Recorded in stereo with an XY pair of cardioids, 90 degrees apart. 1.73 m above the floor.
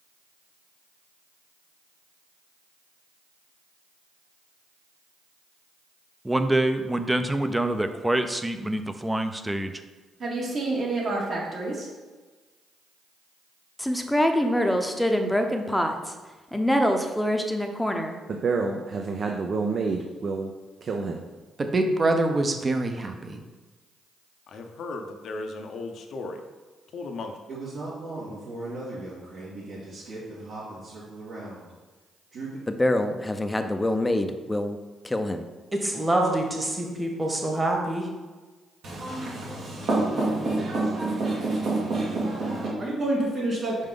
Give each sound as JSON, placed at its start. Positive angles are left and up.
{"t": 6.2, "sound": "a man speaking", "azimuth_deg": -10, "distance_m": 0.5}
{"t": 10.2, "sound": "a woman speaking", "azimuth_deg": -50, "distance_m": 2.0}
{"t": 13.8, "sound": "a woman speaking", "azimuth_deg": 5, "distance_m": 0.8}
{"t": 18.3, "sound": "a man speaking", "azimuth_deg": -50, "distance_m": 0.6}
{"t": 21.6, "sound": "a woman speaking", "azimuth_deg": -30, "distance_m": 0.8}
{"t": 24.5, "sound": "a man speaking", "azimuth_deg": 70, "distance_m": 0.7}
{"t": 27.5, "sound": "a man speaking", "azimuth_deg": -70, "distance_m": 2.5}
{"t": 32.7, "sound": "a man speaking", "azimuth_deg": 15, "distance_m": 0.6}
{"t": 35.7, "sound": "a woman speaking", "azimuth_deg": -15, "distance_m": 1.3}
{"t": 38.8, "sound": "knocking", "azimuth_deg": -70, "distance_m": 2.0}
{"t": 42.8, "sound": "a man speaking", "azimuth_deg": -40, "distance_m": 3.0}